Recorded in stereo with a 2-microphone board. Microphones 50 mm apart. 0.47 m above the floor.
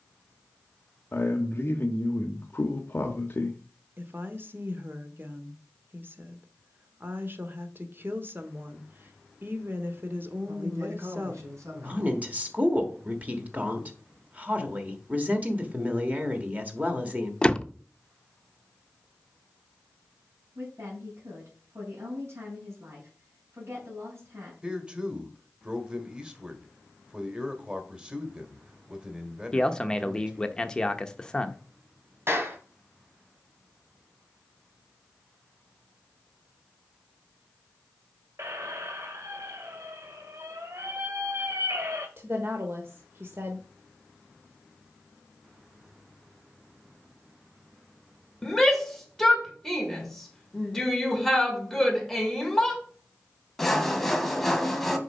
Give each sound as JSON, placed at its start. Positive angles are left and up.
{"t": 1.1, "sound": "a man speaking", "side_deg": 45, "distance_m": 1.0}
{"t": 4.0, "sound": "a woman speaking", "side_deg": -45, "distance_m": 1.1}
{"t": 10.5, "sound": "a man speaking", "side_deg": -75, "distance_m": 4.0}
{"t": 11.8, "sound": "a woman speaking", "side_deg": -30, "distance_m": 1.4}
{"t": 17.4, "sound": "a door slam", "side_deg": 20, "distance_m": 0.6}
{"t": 20.6, "sound": "a woman speaking", "side_deg": -60, "distance_m": 4.0}
{"t": 24.6, "sound": "a man speaking", "side_deg": -20, "distance_m": 1.6}
{"t": 29.5, "sound": "a man speaking", "side_deg": 15, "distance_m": 0.8}
{"t": 32.3, "sound": "a clap", "side_deg": -55, "distance_m": 2.5}
{"t": 38.4, "sound": "a squeak", "side_deg": -65, "distance_m": 1.5}
{"t": 42.2, "sound": "a woman speaking", "side_deg": -55, "distance_m": 1.1}
{"t": 48.4, "sound": "a shout", "side_deg": 5, "distance_m": 1.9}
{"t": 53.6, "sound": "sawing", "side_deg": 5, "distance_m": 1.3}